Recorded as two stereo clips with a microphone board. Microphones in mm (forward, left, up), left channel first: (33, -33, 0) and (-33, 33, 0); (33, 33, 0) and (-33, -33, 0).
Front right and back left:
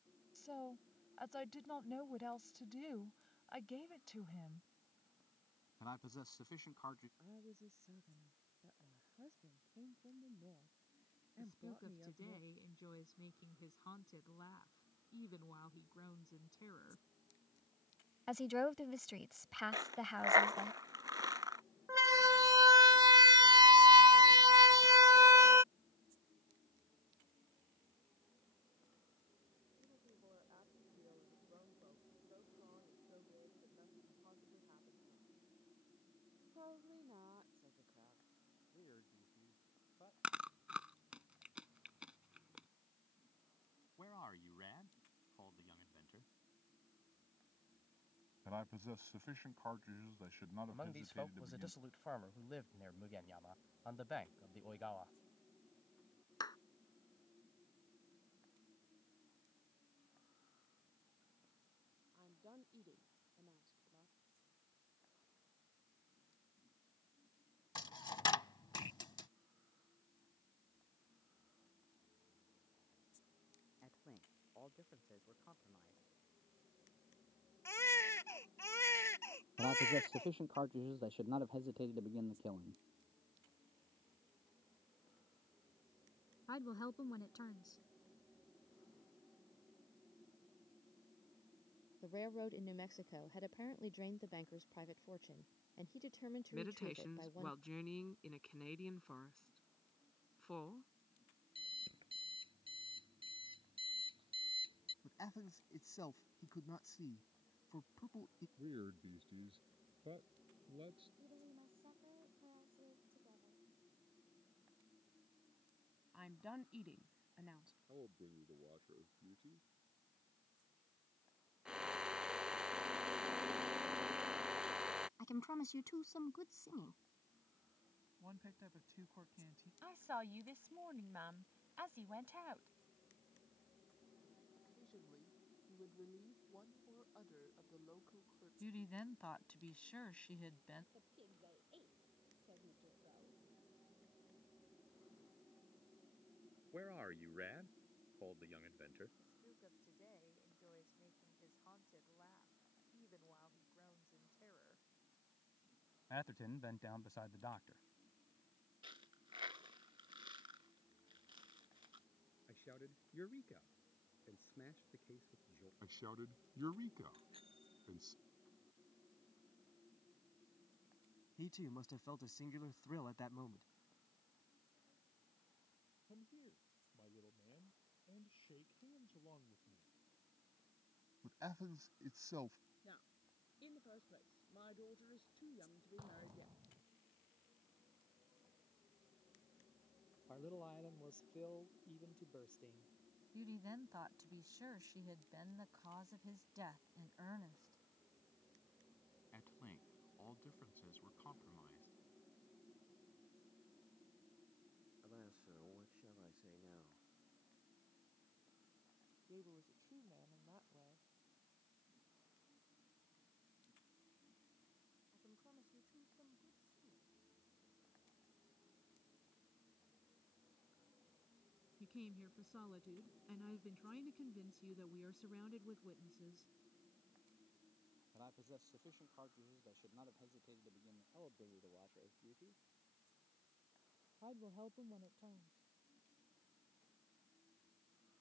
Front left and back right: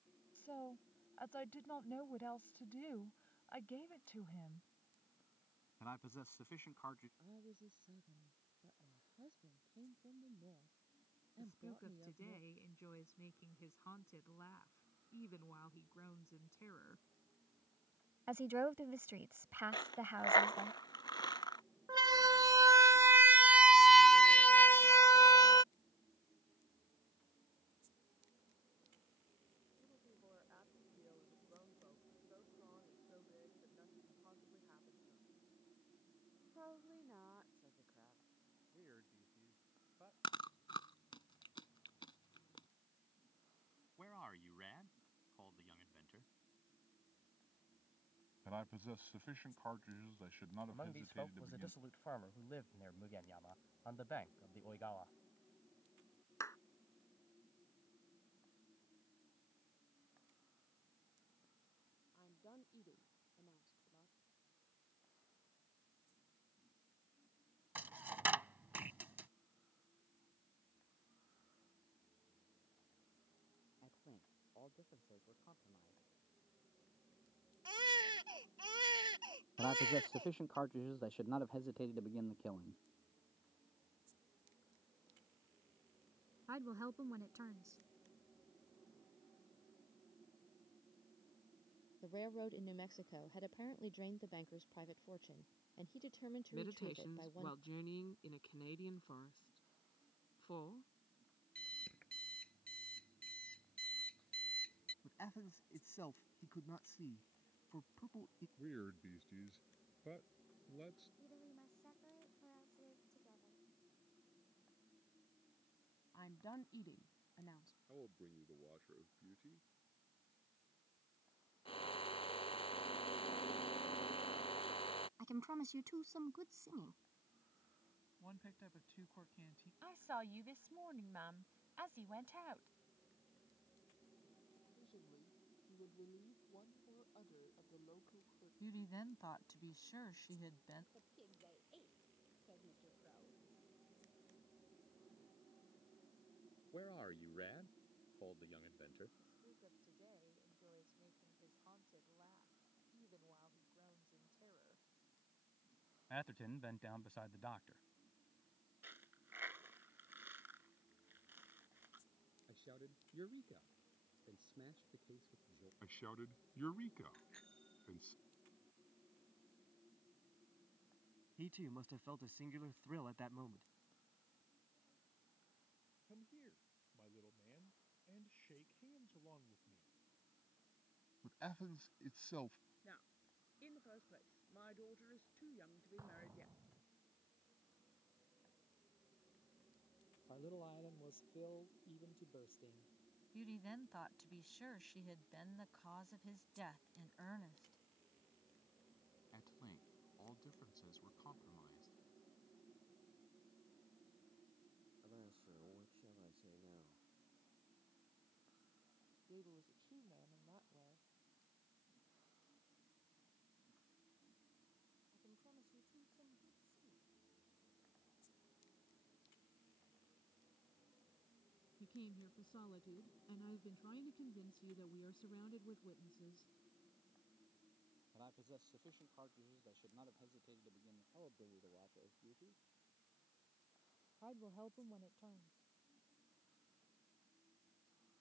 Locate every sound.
0.3 s a woman speaking: 45° left
5.8 s a man speaking: 15° right
7.2 s a woman speaking: 165° right
11.4 s a woman speaking: 10° right
18.3 s a woman speaking: 135° right
19.7 s a dropped coin: 85° left
21.9 s a siren: 170° right; by 25.6 s 80° left
29.8 s a woman speaking: 155° left
36.5 s a woman speaking: 150° left
38.7 s a man speaking: 70° right
40.2 s chewing: 60° left
44.0 s a man speaking: 40° right
48.5 s a man speaking: 170° left
50.7 s a man speaking: 50° left
56.4 s a clap: 10° right
62.1 s a woman speaking: 95° left
67.8 s a dropped coin: 70° right
73.8 s a man speaking: 40° left
77.7 s a baby crying: 105° right
79.6 s a man speaking: 130° left
86.5 s a woman speaking: 85° right
92.0 s a woman speaking: 5° left
96.5 s a woman speaking: 40° left
101.5 s an alarm clock: 125° left
105.0 s a man speaking: 10° right
108.6 s a man speaking: 135° left
111.2 s a woman speaking: 130° left
116.1 s a woman speaking: 60° left
117.9 s a man speaking: 145° left
121.7 s a drill: 55° left
125.2 s a woman speaking: 90° right
128.2 s a woman speaking: 105° left
129.8 s a woman speaking: straight behind
134.6 s a woman speaking: 40° left
138.6 s a woman speaking: 30° left
140.9 s a woman speaking: 135° left
146.7 s a man speaking: 70° left
149.2 s a woman speaking: 110° right
156.1 s a man speaking: 25° right
158.8 s a dropped coin: 160° left
162.5 s a man speaking: 110° right
165.8 s a man speaking: 115° left
167.1 s a bicycle bell: 125° left
171.4 s a man speaking: 75° right
176.1 s a man speaking: 30° right
181.2 s a man speaking: 115° left
182.8 s a woman speaking: 25° right
186.0 s an explosion: 165° left
190.3 s a man speaking: 35° left
193.3 s a woman speaking: 135° left
199.3 s a man speaking: 20° left
205.0 s a man speaking: 145° right
209.3 s a woman speaking: 170° right
215.1 s a woman speaking: 150° right
221.8 s a woman speaking: 50° left
228.1 s a man speaking: 175° right
231.1 s a man speaking: 160° right
234.2 s a woman speaking: 140° left